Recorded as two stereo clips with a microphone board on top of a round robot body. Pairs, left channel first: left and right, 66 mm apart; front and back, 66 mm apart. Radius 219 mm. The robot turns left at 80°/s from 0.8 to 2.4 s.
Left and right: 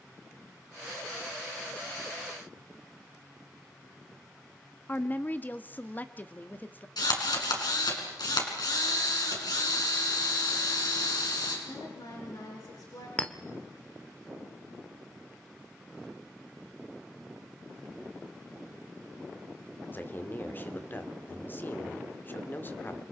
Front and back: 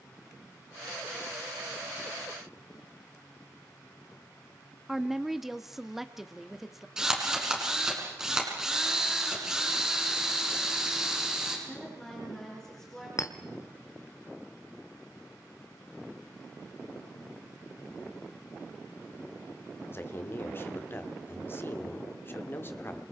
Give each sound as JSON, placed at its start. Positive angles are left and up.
{"t": 4.9, "sound": "a woman speaking", "azimuth_deg": 100, "distance_m": 1.2}
{"t": 7.0, "sound": "a drill", "azimuth_deg": 100, "distance_m": 5.0}
{"t": 11.7, "sound": "a woman speaking", "azimuth_deg": 80, "distance_m": 7.5}
{"t": 13.2, "sound": "a clink", "azimuth_deg": 20, "distance_m": 1.5}
{"t": 19.9, "sound": "a man speaking", "azimuth_deg": 40, "distance_m": 2.0}